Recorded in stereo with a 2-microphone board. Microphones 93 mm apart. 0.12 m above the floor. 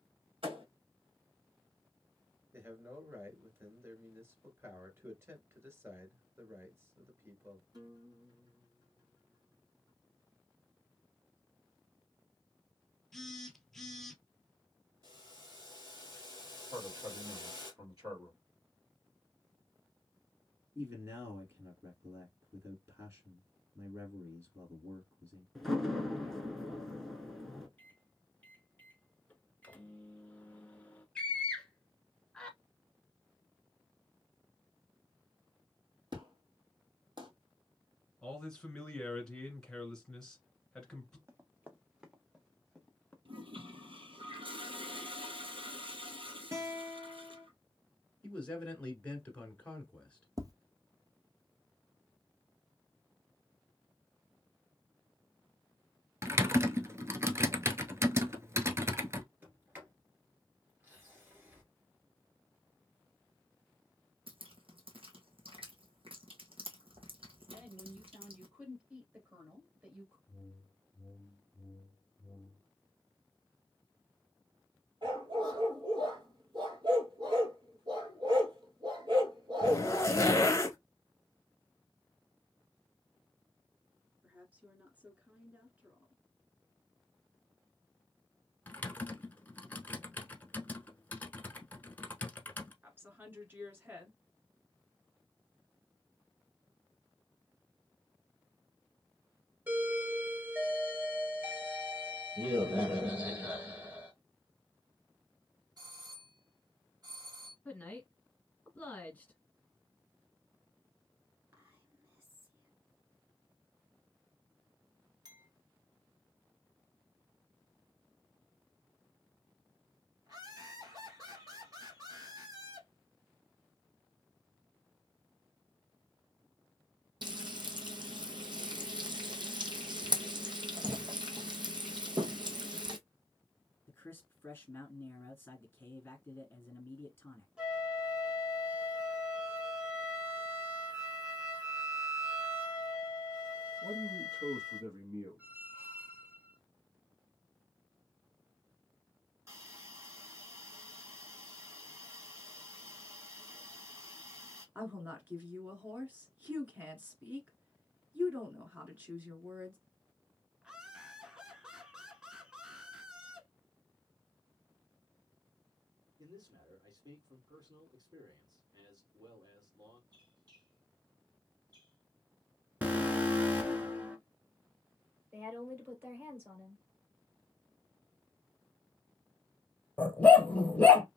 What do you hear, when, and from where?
0.4 s a thud: 80° right, 1.9 m
2.5 s a man speaking: 30° right (ahead or behind), 1.6 m
7.7 s a guitar: 45° right (ahead or behind), 1.9 m
13.1 s a phone buzzing: 5° left (ahead or behind), 0.9 m
15.0 s boiling: 40° right (ahead or behind), 2.5 m
16.7 s a man speaking: 45° right (ahead or behind), 2 m
20.8 s a man speaking: 30° right (ahead or behind), 2 m
25.6 s a door slam: centre (ahead or behind), 0.9 m
27.8 s a microwave: 15° left (ahead or behind), 0.9 m
31.1 s a scream: 10° left (ahead or behind), 1.1 m
36.1 s an explosion: 55° right (ahead or behind), 2.0 m
38.2 s a man speaking: 10° left (ahead or behind), 1.4 m
41.3 s running footsteps: 30° right (ahead or behind), 0.9 m; by 43.1 s 10° left (ahead or behind), 1.5 m
43.2 s a toilet flushing: 70° right (ahead or behind), 0.8 m
46.5 s a guitar: 35° right (ahead or behind), 1.3 m
48.2 s a man speaking: 15° left (ahead or behind), 1.2 m
50.4 s tapping: 40° right (ahead or behind), 0.7 m
56.2 s typing on a keyboard: 30° right (ahead or behind), 0.6 m
59.4 s a sliding door: 20° right (ahead or behind), 2 m
64.3 s dripping: 80° right, 1.2 m
67.5 s a woman speaking: 20° right (ahead or behind), 1.5 m
70.3 s a whoosh: 10° left (ahead or behind), 1.0 m
75.0 s a dog barking: 55° right (ahead or behind), 1.7 m
79.6 s a zipper: 35° left (ahead or behind), 0.9 m
84.2 s a woman speaking: 15° right (ahead or behind), 1.4 m
88.7 s typing on a keyboard: 20° left (ahead or behind), 0.9 m
92.8 s a woman speaking: 25° right (ahead or behind), 1.4 m
99.7 s a doorbell: 20° right (ahead or behind), 1.9 m
105.8 s a doorbell: 45° right (ahead or behind), 2.5 m
107.7 s a woman speaking: 15° left (ahead or behind), 1.5 m
111.5 s whispering: 30° right (ahead or behind), 1.4 m
115.2 s a clink: 45° right (ahead or behind), 1.0 m
120.3 s laughter: 40° right (ahead or behind), 1.8 m
127.2 s frying: 55° right (ahead or behind), 0.7 m
133.9 s a man speaking: 25° left (ahead or behind), 1.5 m
137.6 s a flute: 10° right (ahead or behind), 1.1 m
143.8 s a man speaking: 45° right (ahead or behind), 1.6 m
145.4 s a squeak: 20° right (ahead or behind), 1.3 m
149.5 s a hiss: 35° right (ahead or behind), 1.5 m
154.8 s a woman speaking: 20° right (ahead or behind), 1.4 m
160.6 s laughter: 10° right (ahead or behind), 1.1 m
166.2 s a man speaking: 45° right (ahead or behind), 2.5 m
170.1 s a squeak: 50° right (ahead or behind), 2.5 m
172.8 s an alarm: 20° right (ahead or behind), 1.0 m
175.3 s a woman speaking: 20° right (ahead or behind), 2 m
180.0 s a dog barking: 20° left (ahead or behind), 1.1 m